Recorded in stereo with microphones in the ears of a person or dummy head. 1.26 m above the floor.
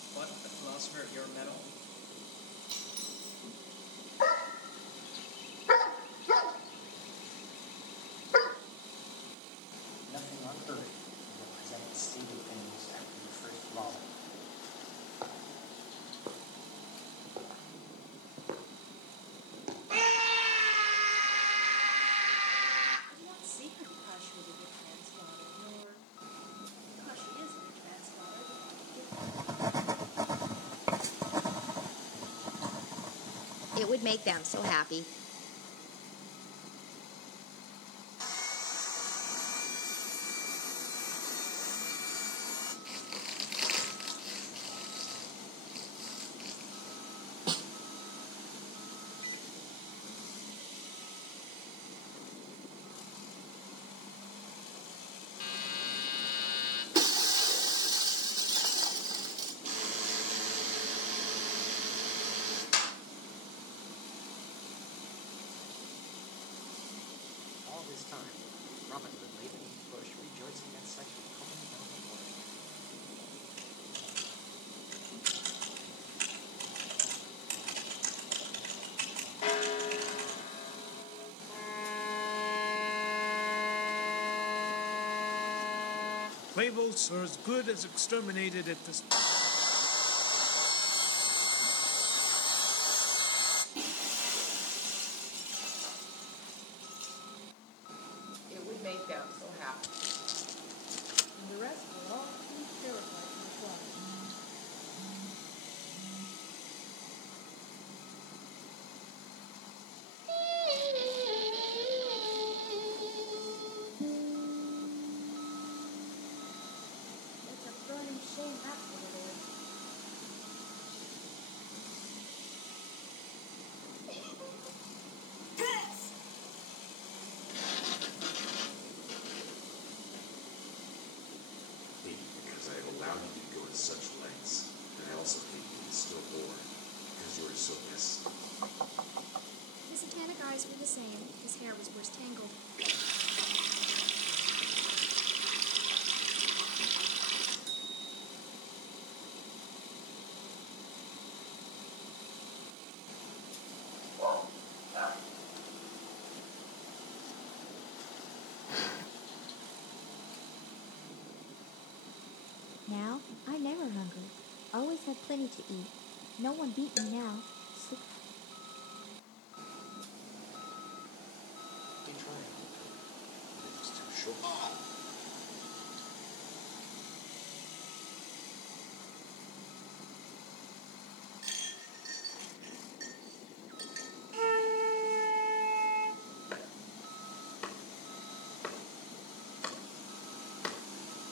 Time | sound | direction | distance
0.1 | a man speaking | 65° left (ahead or behind) | 3.5 m
2.7 | cutlery clinking | 30° right (ahead or behind) | 5.5 m
4.2 | a dog barking | 50° left (ahead or behind) | 1.4 m
10.1 | a man speaking | 20° left (ahead or behind) | 4 m
15.2 | footsteps | 15° right (ahead or behind) | 3.5 m
19.9 | a scream | 35° right (ahead or behind) | 1.7 m
23.1 | a woman speaking | 40° right (ahead or behind) | 3 m
29.1 | writing | 15° right (ahead or behind) | 0.8 m
33.8 | a woman speaking | 45° left (ahead or behind) | 0.6 m
38.2 | sawing | 20° left (ahead or behind) | 1.0 m
42.9 | a crack | centre (ahead or behind) | 9 m
47.5 | a snare drum | 25° right (ahead or behind) | 1.0 m
49.2 | a microwave | 25° right (ahead or behind) | 0.5 m
55.4 | a buzzer | 45° left (ahead or behind) | 1.2 m
57.0 | breaking glass | 20° right (ahead or behind) | 2 m
59.6 | a buzzer | 40° right (ahead or behind) | 9.5 m
62.7 | a clap | 55° left (ahead or behind) | 5 m
67.7 | a man speaking | 5° left (ahead or behind) | 2.5 m
73.6 | typing on a keyboard | 50° right (ahead or behind) | 5.5 m
79.4 | a bell | 35° left (ahead or behind) | 0.9 m
81.5 | a violin | 5° left (ahead or behind) | 3 m
86.4 | a man speaking | 60° left (ahead or behind) | 0.8 m
89.1 | sawing | 25° left (ahead or behind) | 0.7 m
93.8 | breaking glass | 10° right (ahead or behind) | 8.5 m
98.5 | a woman speaking | 5° right (ahead or behind) | 5 m
99.8 | sawing | 50° left (ahead or behind) | 0.8 m
101.4 | a woman speaking | 45° left (ahead or behind) | 1.3 m
103.9 | a phone buzzing | 50° right (ahead or behind) | 1.8 m
110.3 | singing | 45° right (ahead or behind) | 1.5 m
114.0 | a guitar | 55° right (ahead or behind) | 4 m
117.5 | a woman speaking | 20° left (ahead or behind) | 2 m
124.1 | a giggle | 5° left (ahead or behind) | 8.5 m
125.4 | a shout | 85° left | 4.5 m
127.5 | a sliding door | 45° left (ahead or behind) | 0.8 m
132.0 | a man speaking | 60° left (ahead or behind) | 4 m
138.2 | knocking | 85° right | 0.7 m
139.9 | a woman speaking | 70° right (ahead or behind) | 1.3 m
142.8 | a running tap | 40° right (ahead or behind) | 1.6 m
147.7 | a bicycle bell | 70° right (ahead or behind) | 6 m
154.2 | a dog barking | 30° right (ahead or behind) | 4.5 m
158.7 | breathing | 15° left (ahead or behind) | 0.6 m
162.9 | a woman speaking | 50° left (ahead or behind) | 0.6 m
167.0 | a man speaking | 15° left (ahead or behind) | 1.8 m
172.1 | a man speaking | 30° left (ahead or behind) | 5 m
174.4 | a shout | 55° left (ahead or behind) | 6.5 m
181.4 | a clink | 20° right (ahead or behind) | 5 m
184.3 | a flute | 45° right (ahead or behind) | 0.7 m
186.5 | chopping | 10° left (ahead or behind) | 4.5 m